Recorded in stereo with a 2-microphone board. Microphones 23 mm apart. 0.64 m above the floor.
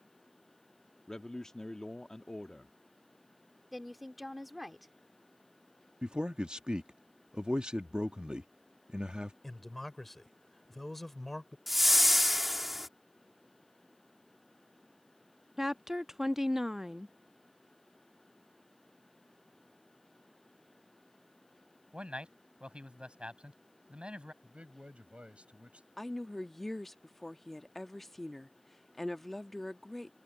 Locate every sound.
1.1 s a man speaking: 25° left (ahead or behind)
3.7 s a woman speaking: 5° right (ahead or behind)
6.0 s a man speaking: 45° right (ahead or behind)
9.4 s a man speaking: 5° left (ahead or behind)
11.7 s a whoosh: 5° right (ahead or behind)
15.6 s a woman speaking: 15° right (ahead or behind)
21.9 s a man speaking: 50° right (ahead or behind)
24.4 s a man speaking: 65° right (ahead or behind)
26.0 s a woman speaking: 10° left (ahead or behind)